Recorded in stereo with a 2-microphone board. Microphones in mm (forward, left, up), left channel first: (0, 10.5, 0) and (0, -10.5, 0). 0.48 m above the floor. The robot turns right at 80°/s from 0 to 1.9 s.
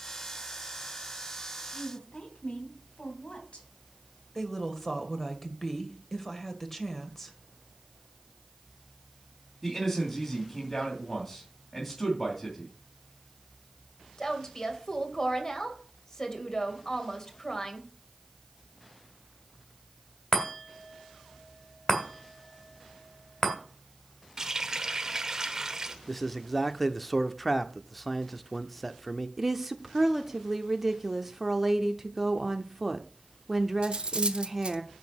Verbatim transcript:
You will thank me for what? They little thought what I could be if I had the chance. The innocent Zizi came down at once and stood by Titty. Don't be a fool, Coronel, said Udo, almost crying. This is exactly the sort of trap that the scientist once set for me. It is superlatively ridiculous for a lady to go on foot when dressed in her hair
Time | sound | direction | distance
1.7 | a woman speaking | 65° left (ahead or behind) | 3 m
4.3 | a woman speaking | 20° left (ahead or behind) | 1.6 m
9.6 | a man speaking | 30° left (ahead or behind) | 3 m
14.2 | a woman speaking | 35° left (ahead or behind) | 2.5 m
20.3 | a chime | 25° left (ahead or behind) | 2.5 m
24.4 | a running tap | 20° right (ahead or behind) | 1.0 m
26.1 | a man speaking | 10° left (ahead or behind) | 0.7 m
29.4 | a woman speaking | 5° right (ahead or behind) | 0.8 m
33.8 | cutlery clinking | 50° right (ahead or behind) | 1.0 m